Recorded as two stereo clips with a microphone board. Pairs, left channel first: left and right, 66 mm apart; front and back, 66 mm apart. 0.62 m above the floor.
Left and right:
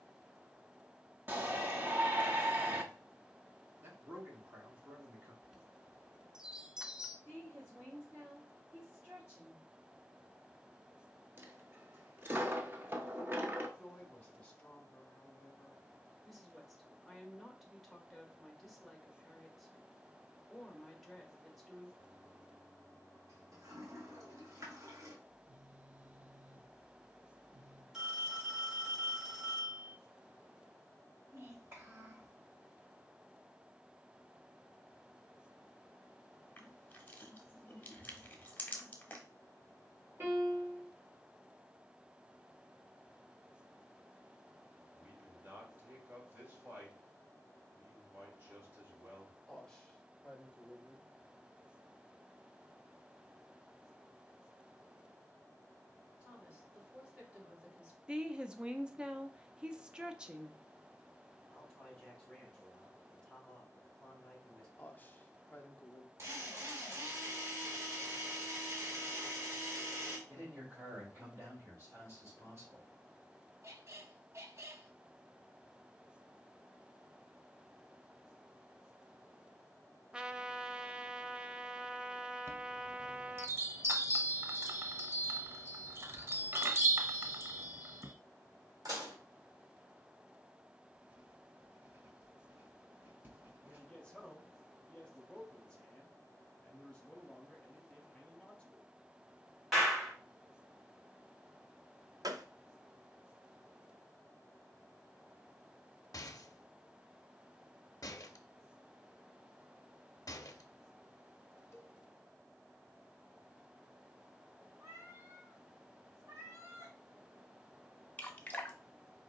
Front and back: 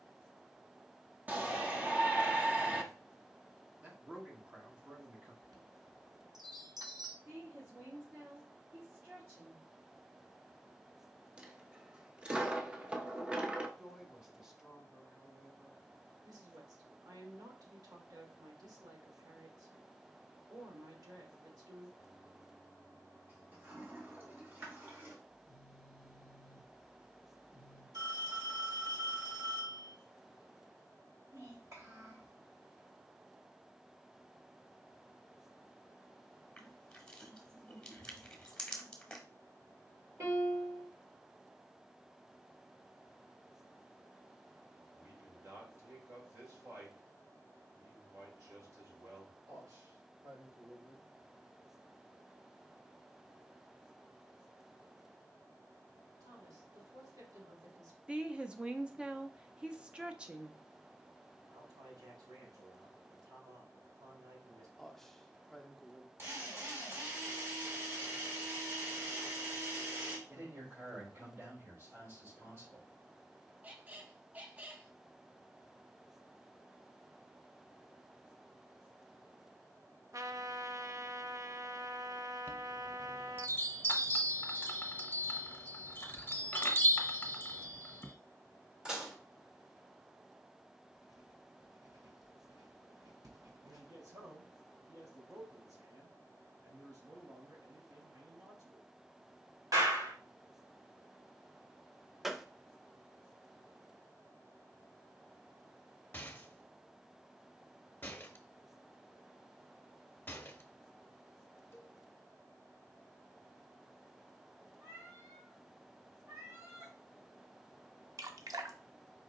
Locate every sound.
1.3 s a shout: 125° right, 0.9 m
3.8 s a man speaking: 125° right, 1.5 m
5.4 s a chime: 170° right, 0.7 m
7.2 s a woman speaking: 150° right, 2.5 m
11.4 s a dropped coin: 115° right, 0.7 m
13.8 s a woman speaking: 115° left, 1.0 m
16.2 s a woman speaking: straight behind, 1.6 m
22.0 s a toilet flushing: 120° right, 1.5 m
25.2 s a phone buzzing: 155° right, 2.5 m
27.9 s a phone ringing: 170° right, 2.5 m
31.3 s a child speaking: 145° right, 2.5 m
36.6 s crushing: 65° left, 1.1 m
40.2 s a piano: 140° right, 1.7 m
44.8 s a man speaking: 145° right, 2 m
49.5 s a man speaking: 170° left, 3.5 m
56.2 s a woman speaking: 165° right, 3.5 m
58.1 s a woman speaking: 135° right, 0.5 m
61.5 s a man speaking: 170° left, 2 m
64.8 s a man speaking: 80° left, 0.6 m
66.2 s a drill: 130° right, 1.9 m
70.3 s a man speaking: 145° right, 2.5 m
73.6 s a squeak: 115° right, 0.7 m
80.1 s a trumpet: 165° right, 0.5 m
82.5 s a chime: 50° right, 0.7 m
88.8 s dishes clattering: 100° right, 1.6 m
90.9 s writing: 150° right, 1.0 m
93.6 s a man speaking: 165° left, 2.5 m
99.7 s a clap: straight behind, 2.5 m
102.2 s a gunshot: 95° right, 0.5 m
106.1 s a rattle: 60° left, 0.6 m
111.7 s a cowbell: 45° left, 0.8 m
114.8 s a cat meowing: 130° right, 1.7 m
118.2 s dripping: 155° left, 0.6 m